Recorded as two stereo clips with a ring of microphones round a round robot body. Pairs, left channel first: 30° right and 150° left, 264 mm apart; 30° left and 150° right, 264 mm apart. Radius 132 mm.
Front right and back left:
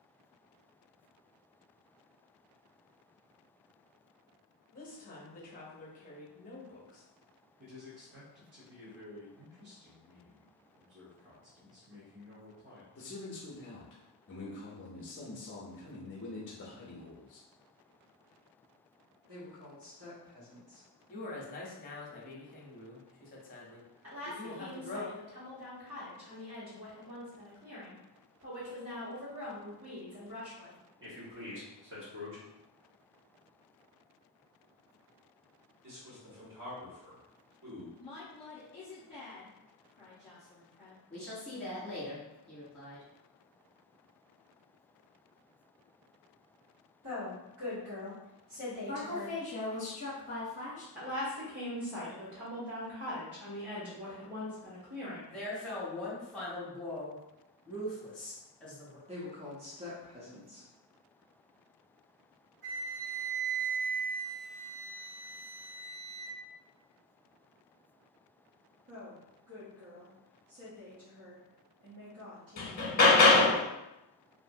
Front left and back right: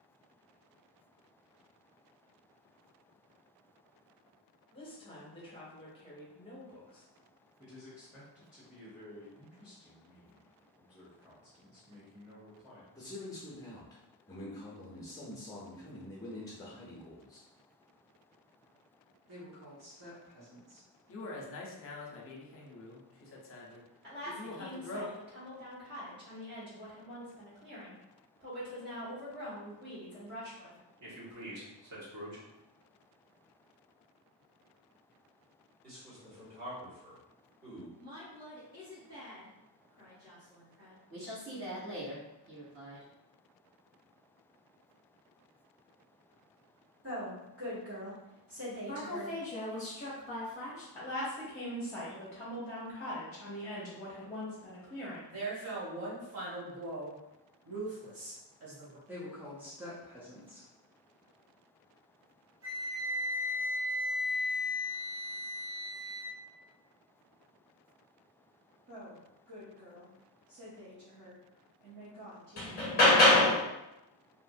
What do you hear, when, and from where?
4.7 s a woman speaking: 20° right, 0.8 m
7.6 s a man speaking: 125° left, 0.8 m
12.9 s a man speaking: 40° right, 0.6 m
19.3 s a woman speaking: 175° right, 1.2 m
21.1 s a man speaking: 15° left, 0.7 m
24.0 s a woman speaking: 165° left, 1.7 m
31.0 s a man speaking: 170° right, 1.2 m
35.8 s a man speaking: 160° left, 1.6 m
38.0 s a woman speaking: 95° right, 1.0 m
41.1 s a woman speaking: 115° right, 1.6 m
47.0 s a woman speaking: 170° left, 1.7 m
48.8 s a woman speaking: 5° left, 1.2 m
51.0 s a woman speaking: 110° left, 0.8 m
55.3 s a woman speaking: 115° right, 1.2 m
59.1 s a woman speaking: 140° left, 0.6 m
62.6 s a flute: 175° right, 1.5 m
68.9 s a woman speaking: 170° left, 0.8 m
72.6 s hammering: 5° left, 1.0 m